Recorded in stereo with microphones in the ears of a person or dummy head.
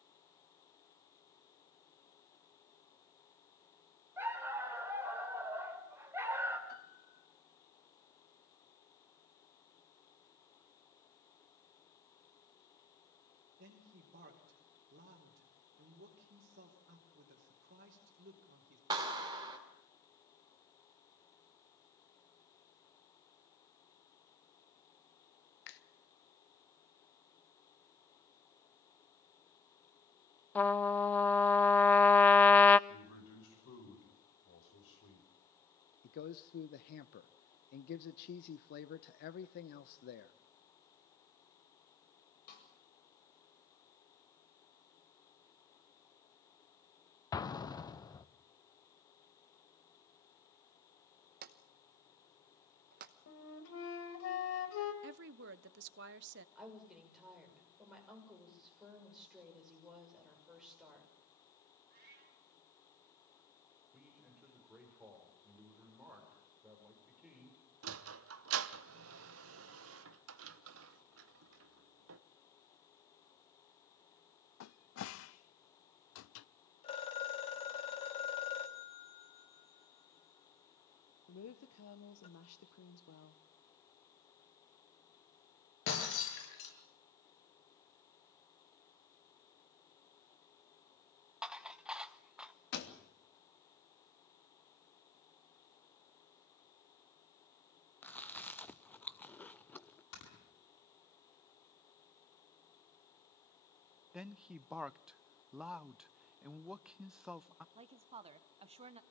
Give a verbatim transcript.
Then he barked loud and woke himself up with a surprised look on his face. Reduced food, also sweet. It goes through the hamper and gives a cheesy flavor to everything else there. Every word that the squire said. I was getting tired, but my uncle was as firm and straight as he was at our first start. We entered the great hall, and it was remarked that, like the king, remove the kernels and mash the prunes well. Then he barked loud and woke himself up. Like his father, I'm sure enough.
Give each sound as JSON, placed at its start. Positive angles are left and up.
{"t": 4.2, "sound": "a dog barking", "side_deg": -10, "distance_m": 2.5}
{"t": 6.7, "sound": "a piano", "side_deg": 45, "distance_m": 2.5}
{"t": 13.6, "sound": "a man speaking", "side_deg": -45, "distance_m": 4.0}
{"t": 18.9, "sound": "a clap", "side_deg": -20, "distance_m": 3.5}
{"t": 25.7, "sound": "a finger snap", "side_deg": 60, "distance_m": 1.2}
{"t": 30.6, "sound": "a trumpet", "side_deg": 15, "distance_m": 0.6}
{"t": 32.9, "sound": "a man speaking", "side_deg": 80, "distance_m": 5.5}
{"t": 36.0, "sound": "a man speaking", "side_deg": 55, "distance_m": 0.9}
{"t": 42.5, "sound": "a snare drum", "side_deg": 55, "distance_m": 7.5}
{"t": 47.3, "sound": "an explosion", "side_deg": 15, "distance_m": 0.9}
{"t": 51.4, "sound": "a drawer", "side_deg": -40, "distance_m": 0.8}
{"t": 53.3, "sound": "a flute", "side_deg": 75, "distance_m": 3.5}
{"t": 55.0, "sound": "a woman speaking", "side_deg": -55, "distance_m": 1.1}
{"t": 56.5, "sound": "a woman speaking", "side_deg": 5, "distance_m": 6.5}
{"t": 61.9, "sound": "a cat meowing", "side_deg": -45, "distance_m": 4.5}
{"t": 63.9, "sound": "a man speaking", "side_deg": 0, "distance_m": 6.0}
{"t": 67.8, "sound": "a sliding door", "side_deg": -70, "distance_m": 1.0}
{"t": 74.6, "sound": "a cupboard door", "side_deg": 70, "distance_m": 0.6}
{"t": 76.8, "sound": "a phone ringing", "side_deg": 25, "distance_m": 1.4}
{"t": 81.3, "sound": "a woman speaking", "side_deg": 85, "distance_m": 1.2}
{"t": 85.9, "sound": "breaking glass", "side_deg": 75, "distance_m": 8.0}
{"t": 91.4, "sound": "dishes clattering", "side_deg": 0, "distance_m": 0.8}
{"t": 92.7, "sound": "a pop", "side_deg": 65, "distance_m": 3.0}
{"t": 98.0, "sound": "chewing", "side_deg": 5, "distance_m": 0.7}
{"t": 100.1, "sound": "snoring", "side_deg": 70, "distance_m": 8.5}
{"t": 104.1, "sound": "a man speaking", "side_deg": 0, "distance_m": 0.5}
{"t": 107.8, "sound": "a woman speaking", "side_deg": -35, "distance_m": 0.7}